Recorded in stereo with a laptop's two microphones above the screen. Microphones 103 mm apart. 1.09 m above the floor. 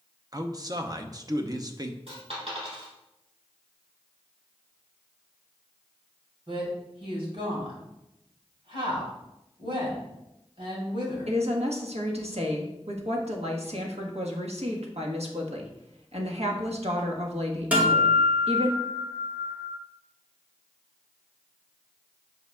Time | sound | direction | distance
0.3 | a man speaking | 35° right (ahead or behind) | 0.8 m
2.1 | a dropped coin | 70° right (ahead or behind) | 3.5 m
6.5 | a woman speaking | 60° right (ahead or behind) | 3.5 m
11.3 | a woman speaking | 80° right | 1.3 m
17.7 | a guitar | 15° right (ahead or behind) | 1.1 m